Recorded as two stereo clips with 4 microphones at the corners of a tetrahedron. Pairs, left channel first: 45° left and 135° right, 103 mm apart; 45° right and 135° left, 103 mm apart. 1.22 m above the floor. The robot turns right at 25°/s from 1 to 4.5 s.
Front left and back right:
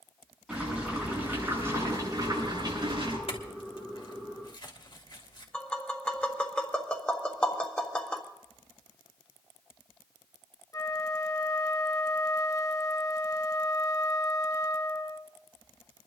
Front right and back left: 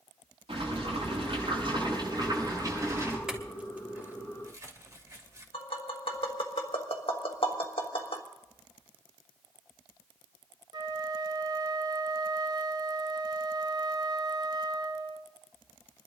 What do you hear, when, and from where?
0.5 s boiling: 145° left, 9 m; by 3.2 s 160° right, 9 m
3.3 s a clink: 50° left, 2.5 m; by 5.4 s 80° left, 2.5 m
5.5 s tapping: 35° right, 1.7 m
10.7 s a flute: 95° left, 0.7 m